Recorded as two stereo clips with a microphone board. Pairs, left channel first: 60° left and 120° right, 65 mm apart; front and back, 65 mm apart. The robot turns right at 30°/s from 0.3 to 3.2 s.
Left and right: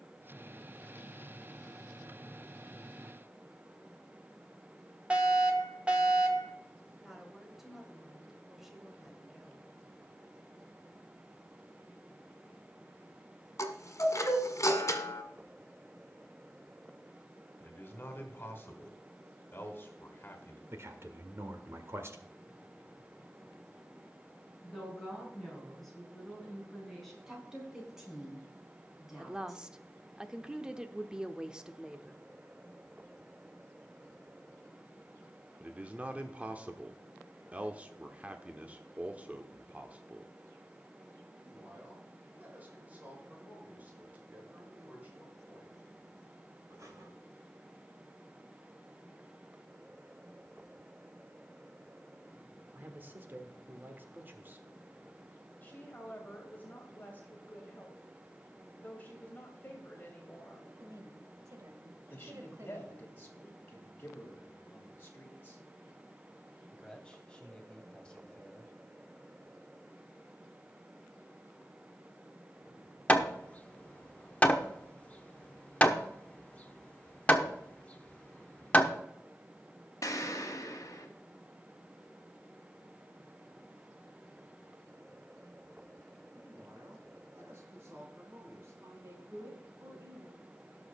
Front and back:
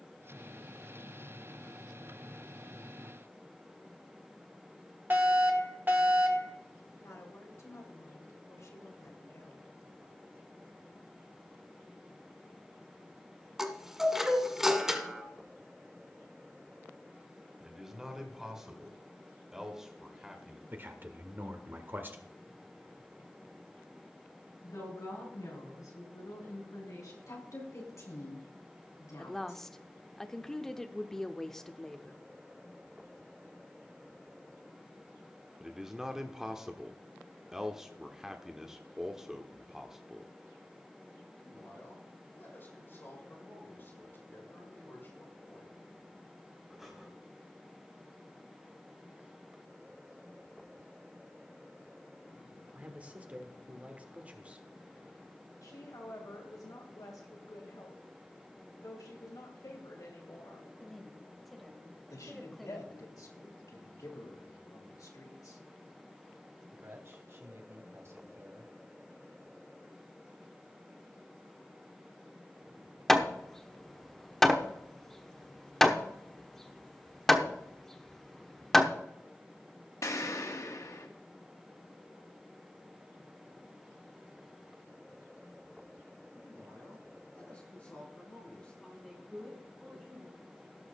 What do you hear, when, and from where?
5.1 s a fire alarm: 170° right, 2.0 m
7.0 s a woman speaking: 35° right, 2.5 m
13.6 s a chime: 95° left, 1.4 m
17.6 s a man speaking: 100° left, 2 m
20.7 s a man speaking: 140° right, 1.4 m
24.6 s a woman speaking: 25° right, 5 m
27.3 s a woman speaking: 40° right, 4.5 m
29.2 s a woman speaking: 75° right, 0.7 m
35.6 s a man speaking: 110° right, 0.9 m
41.3 s a man speaking: 55° right, 6 m
46.7 s breathing: 95° right, 4 m
52.8 s a man speaking: 135° right, 1.4 m
55.6 s a woman speaking: 5° left, 2.5 m
60.8 s a woman speaking: 90° right, 1.8 m
62.1 s a man speaking: 5° left, 3 m
66.7 s a man speaking: 135° left, 2.5 m
73.1 s hammering: 75° left, 1.0 m
80.0 s an explosion: 30° left, 1.6 m
86.4 s a man speaking: 65° right, 3.5 m
88.8 s a woman speaking: 95° right, 4 m